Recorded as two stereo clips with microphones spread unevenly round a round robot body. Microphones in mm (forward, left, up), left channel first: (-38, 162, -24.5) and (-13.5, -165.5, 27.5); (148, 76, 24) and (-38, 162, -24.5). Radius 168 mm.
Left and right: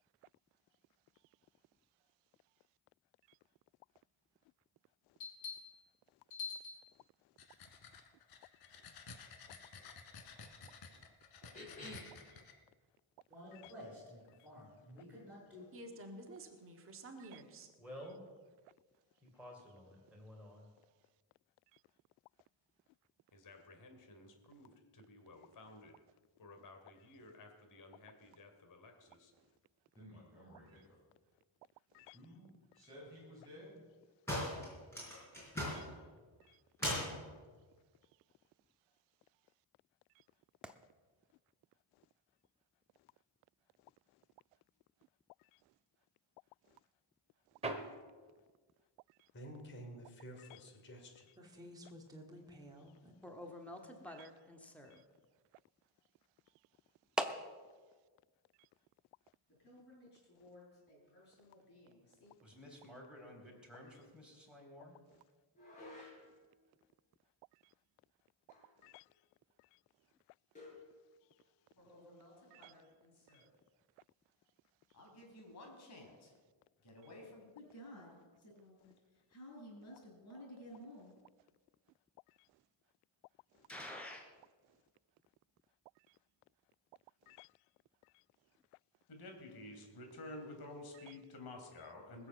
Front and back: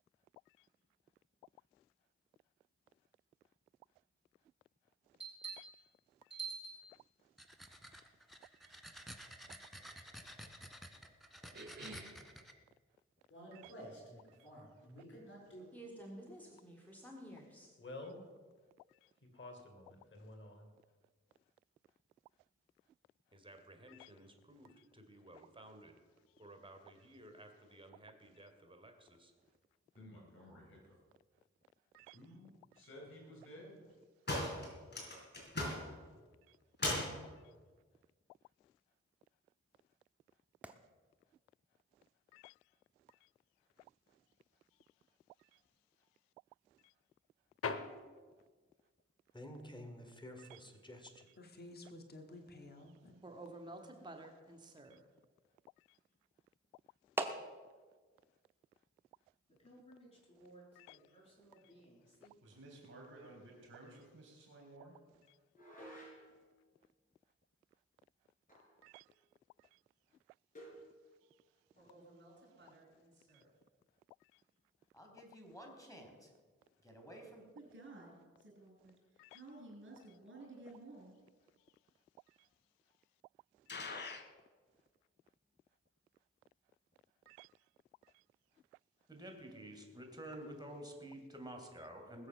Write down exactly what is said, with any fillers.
Wanted a place to make a farm, and we could not do. He has done business with me for some years. Well, he paused a moment and went on. His apprehensions proved to be well-founded, for about a year after the unhappy death of Alexis, then Montgomery Bickham, who said he was dead? Then came the fearful suggestion. Her face was deadly pale. Pour over melted butter and serve. The pilgrimage towards a personal being. Was Miss Margaret on good terms with Missus Langmore? Pour over melted butter and serve. I'll give you one chance. Get away from... Good God, said Wilford. How he must have wanted to get home. The deputies returned with all speed to Moscow and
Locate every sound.
5.2 s a bell: 130° left, 6 m
7.4 s breathing: 65° left, 1.5 m
11.5 s a cough: 155° left, 2.5 m
13.3 s a man speaking: straight ahead, 8 m
15.7 s a woman speaking: 125° right, 1.5 m
17.8 s a man speaking: 5° left, 3 m
23.3 s a man speaking: 100° left, 2.5 m
29.9 s a man speaking: 5° right, 7.5 m
34.3 s a door slam: 10° left, 4.5 m
36.8 s a snare drum: 5° left, 7.5 m
40.6 s a clap: 165° left, 0.5 m
47.6 s hammering: 10° right, 1.0 m
49.3 s a man speaking: 50° left, 2 m
51.4 s a woman speaking: straight ahead, 1.4 m
53.2 s a woman speaking: 165° left, 1.3 m
57.2 s a clap: 170° left, 0.8 m
59.5 s a woman speaking: 35° left, 8.5 m
62.4 s a man speaking: 175° right, 3.5 m
65.6 s dishes clattering: 25° left, 6.5 m
71.8 s a woman speaking: 130° left, 6.5 m
74.9 s a man speaking: 55° left, 3.5 m
77.5 s a woman speaking: 135° left, 6 m
83.7 s a gunshot: 5° left, 1.2 m
89.1 s a man speaking: 90° left, 2.5 m